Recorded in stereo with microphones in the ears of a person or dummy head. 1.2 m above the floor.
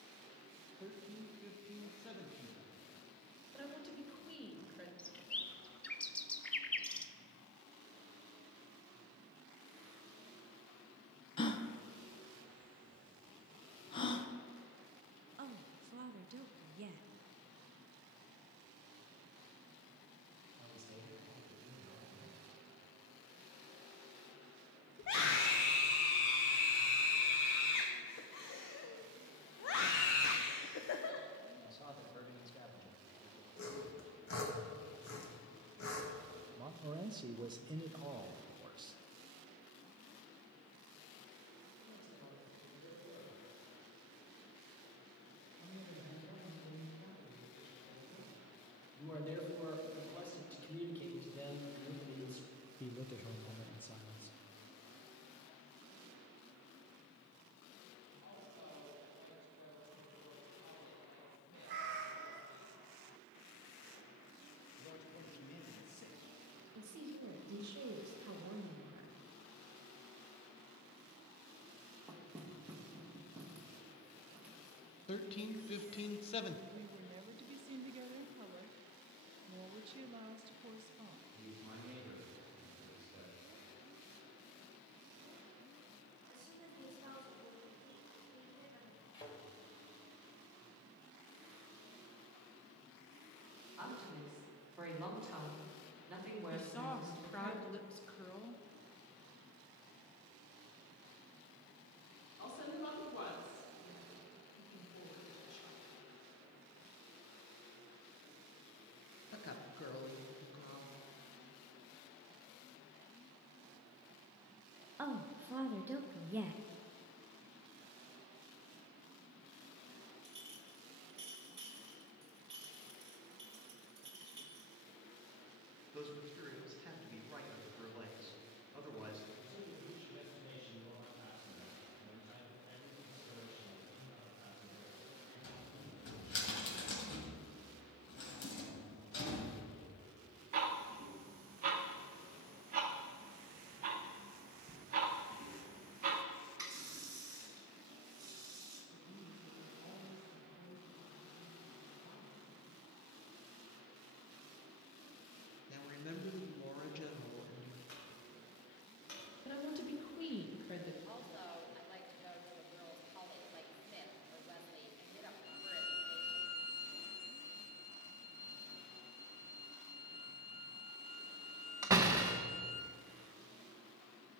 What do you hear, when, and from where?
0.8 s a man speaking: centre (ahead or behind), 1.0 m
3.5 s a woman speaking: centre (ahead or behind), 2 m
5.0 s a bird: 5° left (ahead or behind), 0.5 m
11.4 s a gasp: 20° left (ahead or behind), 0.6 m
15.4 s a woman speaking: 45° right (ahead or behind), 0.5 m
20.5 s a man speaking: 45° right (ahead or behind), 1.6 m
25.0 s a scream: 55° left (ahead or behind), 0.7 m
31.6 s a man speaking: 25° left (ahead or behind), 1.8 m
33.6 s sawing: 60° left (ahead or behind), 1.6 m
36.6 s a man speaking: 25° right (ahead or behind), 0.6 m
41.8 s a man speaking: 45° left (ahead or behind), 3 m
45.6 s a man speaking: 60° left (ahead or behind), 4.5 m
49.0 s a man speaking: 10° left (ahead or behind), 2.5 m
52.8 s a man speaking: 5° left (ahead or behind), 0.6 m
58.2 s a woman speaking: 70° left (ahead or behind), 3 m
61.7 s a cat meowing: 40° right (ahead or behind), 1.2 m
64.8 s a man speaking: 45° left (ahead or behind), 1.4 m
66.8 s a woman speaking: 80° right, 1.0 m
72.1 s knocking: 10° right (ahead or behind), 1.1 m
75.1 s a man speaking: 30° left (ahead or behind), 0.7 m
76.7 s a woman speaking: 30° right (ahead or behind), 0.7 m
81.3 s a man speaking: 10° right (ahead or behind), 4 m
86.3 s a woman speaking: 25° right (ahead or behind), 2.5 m
89.1 s a thud: 25° left (ahead or behind), 2.5 m
93.8 s a woman speaking: 5° right (ahead or behind), 2.5 m
96.5 s a woman speaking: 5° left (ahead or behind), 1.0 m
102.4 s a woman speaking: 65° left (ahead or behind), 3 m
109.3 s a woman speaking: 50° left (ahead or behind), 1.2 m
115.0 s a woman speaking: 10° right (ahead or behind), 0.7 m
120.2 s a clink: 30° right (ahead or behind), 0.9 m
125.9 s a man speaking: 10° right (ahead or behind), 2 m
129.4 s a man speaking: 20° right (ahead or behind), 3.5 m
135.4 s a cupboard door: 75° left (ahead or behind), 3 m
140.5 s ticking: 45° right (ahead or behind), 0.9 m
146.6 s a running tap: 20° right (ahead or behind), 1.4 m
148.9 s a woman speaking: 90° left, 4 m
155.7 s a woman speaking: 45° left (ahead or behind), 1.3 m
157.9 s a clunk: 65° left (ahead or behind), 3.5 m
159.4 s a woman speaking: 25° left (ahead or behind), 1.1 m
161.1 s a woman speaking: 5° left (ahead or behind), 1.8 m
165.4 s a violin: 40° left (ahead or behind), 2 m
171.8 s a door slam: 15° right (ahead or behind), 0.7 m